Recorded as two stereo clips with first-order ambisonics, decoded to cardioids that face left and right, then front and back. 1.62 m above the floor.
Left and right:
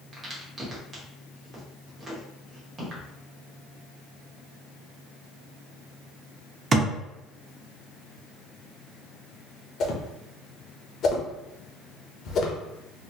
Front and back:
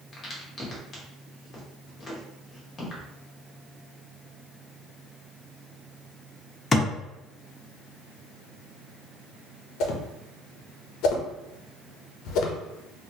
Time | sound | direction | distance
0.1 | a crack | 45° right | 1.0 m
6.7 | a thud | 60° right | 0.9 m
9.8 | a whoosh | 35° left | 0.7 m